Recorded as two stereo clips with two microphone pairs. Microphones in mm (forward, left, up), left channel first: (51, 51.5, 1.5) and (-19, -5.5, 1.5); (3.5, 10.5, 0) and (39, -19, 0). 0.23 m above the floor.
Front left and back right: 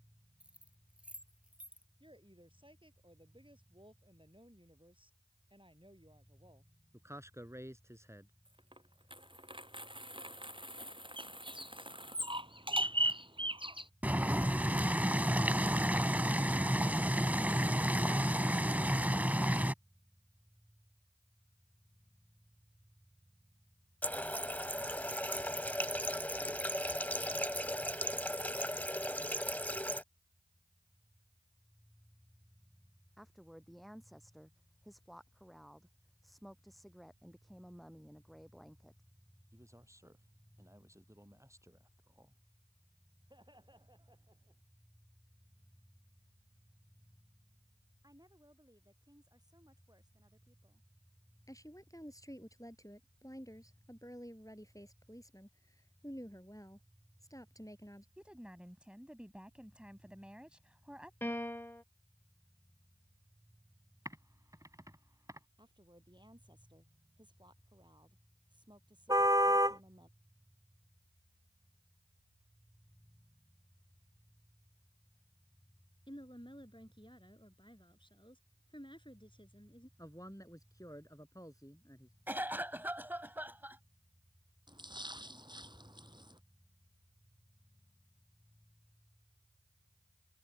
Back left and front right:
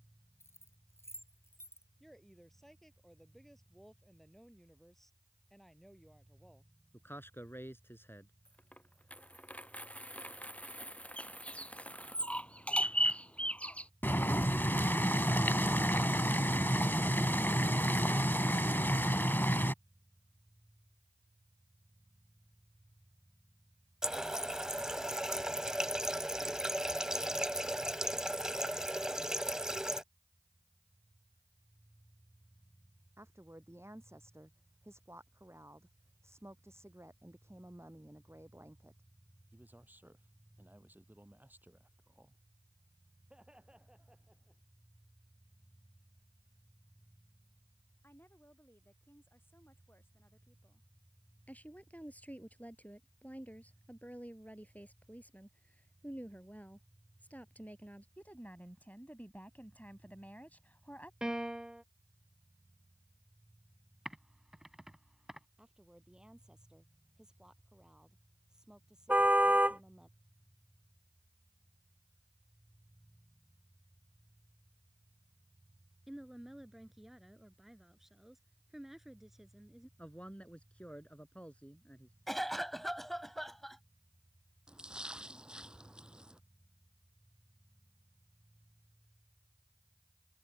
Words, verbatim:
You're either psychic or the biggest wolf in the known universe, and I know you aren't a wolf. Lukashka raised his head. Afterward, the ancestor, his flock corralled, smoked a cigarette and became a mummy in a gray blanket. He was our serf, and I was his little master after all. I never will believe that kings are so much worse than other people. As she went down the street which led to it, Blinders, a burly, ruddy-faced policeman, who knew her well, stopped to make an observation. You did not intend to be back in time for the marriage, or other... Afterward, the ancestor, his flock corralled, smoked a cigarette and became a mummy. In the lamella branchiata, or bivalve shells, hermaphroditism is of one that was cured of a palsy at his...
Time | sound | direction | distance
0.4 | keys jangling | 140° left | ?
2.0 | a woman speaking | 135° right | ?
6.9 | a man speaking | 165° left | ?
8.4 | a dropped coin | 160° right | ?
11.2 | a bird | 160° right | ?
14.0 | boiling | 150° left | ?
24.0 | a running tap | 10° left | ?
33.2 | a woman speaking | 50° right | ?
39.5 | a man speaking | 85° right | ?
43.3 | laughter | 110° right | ?
48.0 | a woman speaking | 175° left | ?
51.5 | a woman speaking | 85° left | ?
58.2 | a woman speaking | 145° left | ?
61.2 | a piano | 20° left | ?
64.0 | typing on a keyboard | 115° right | ?
65.6 | a woman speaking | 115° right | ?
69.1 | a car horn | 95° right | ?
76.1 | a woman speaking | 40° left | ?
80.0 | a man speaking | 80° left | ?
82.3 | a cough | 140° right | ?
84.7 | a splash | 110° right | ?